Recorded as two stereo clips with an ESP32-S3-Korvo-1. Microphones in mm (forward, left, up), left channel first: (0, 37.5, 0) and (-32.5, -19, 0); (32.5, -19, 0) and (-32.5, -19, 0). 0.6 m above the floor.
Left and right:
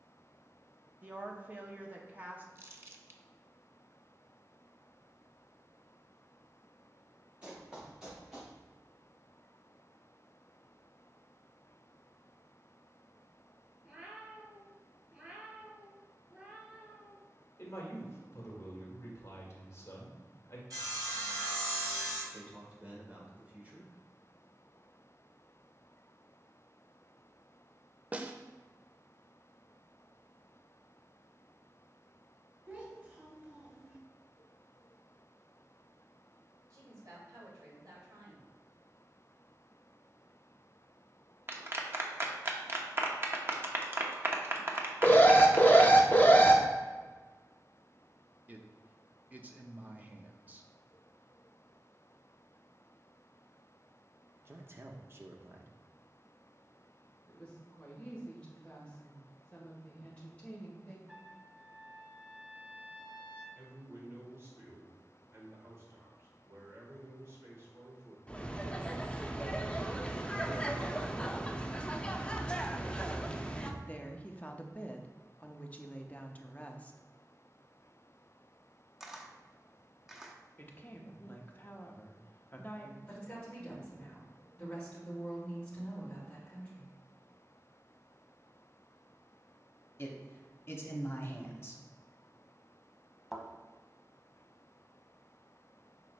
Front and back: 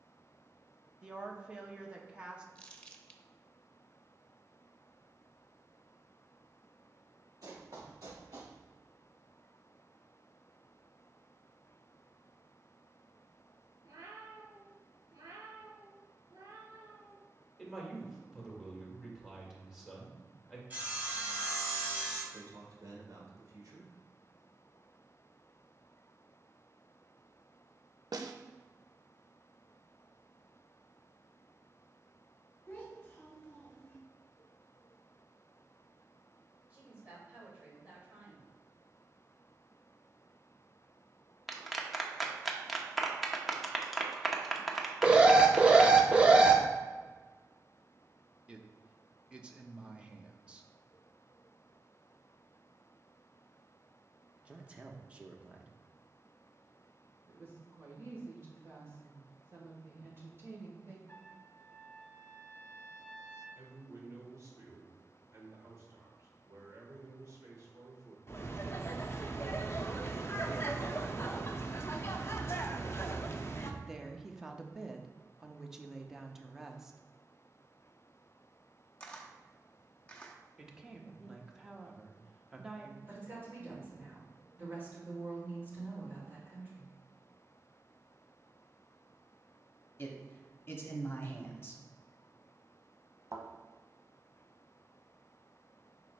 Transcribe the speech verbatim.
The orb failure that cast In my youth, Father William replied to his son, I... They talked then about the future? She can spout poetry without trying. It, it's in my hands. Do not tell, she replied. It was quite easy to fasten some of the entertaining things. Every window was filled, and the housetops, wherever there was space for a foot. There he found a bed on which he lay down to rest. It came at length, however, and I... But it's got to be done somehow. The rest of the world needs to know about that country. It, it's in my hands.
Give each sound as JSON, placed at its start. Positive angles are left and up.
{"t": 1.0, "sound": "a woman speaking", "azimuth_deg": -130, "distance_m": 0.9}
{"t": 2.5, "sound": "crumpling", "azimuth_deg": -75, "distance_m": 0.7}
{"t": 7.4, "sound": "running footsteps", "azimuth_deg": 170, "distance_m": 2.5}
{"t": 13.8, "sound": "a cat meowing", "azimuth_deg": 165, "distance_m": 1.7}
{"t": 17.6, "sound": "a man speaking", "azimuth_deg": 95, "distance_m": 1.9}
{"t": 20.7, "sound": "sawing", "azimuth_deg": -120, "distance_m": 2.0}
{"t": 22.3, "sound": "a man speaking", "azimuth_deg": 175, "distance_m": 1.8}
{"t": 28.1, "sound": "a snare drum", "azimuth_deg": 175, "distance_m": 0.6}
{"t": 32.7, "sound": "a child speaking", "azimuth_deg": -60, "distance_m": 1.9}
{"t": 36.7, "sound": "a woman speaking", "azimuth_deg": -120, "distance_m": 3.0}
{"t": 41.5, "sound": "a clap", "azimuth_deg": -90, "distance_m": 0.8}
{"t": 45.0, "sound": "an alarm", "azimuth_deg": 115, "distance_m": 0.7}
{"t": 48.5, "sound": "a man speaking", "azimuth_deg": -130, "distance_m": 0.7}
{"t": 54.4, "sound": "a man speaking", "azimuth_deg": -125, "distance_m": 0.8}
{"t": 57.3, "sound": "a woman speaking", "azimuth_deg": 130, "distance_m": 1.8}
{"t": 61.1, "sound": "a trumpet", "azimuth_deg": -55, "distance_m": 1.3}
{"t": 63.5, "sound": "a man speaking", "azimuth_deg": -155, "distance_m": 1.9}
{"t": 68.3, "sound": "laughter", "azimuth_deg": 0, "distance_m": 0.7}
{"t": 73.8, "sound": "a woman speaking", "azimuth_deg": 100, "distance_m": 0.6}
{"t": 79.0, "sound": "a camera shutter", "azimuth_deg": -40, "distance_m": 0.9}
{"t": 80.6, "sound": "a woman speaking", "azimuth_deg": 100, "distance_m": 0.8}
{"t": 83.0, "sound": "a woman speaking", "azimuth_deg": 130, "distance_m": 2.5}
{"t": 90.0, "sound": "a man speaking", "azimuth_deg": 30, "distance_m": 1.0}
{"t": 93.3, "sound": "a thud", "azimuth_deg": 150, "distance_m": 1.2}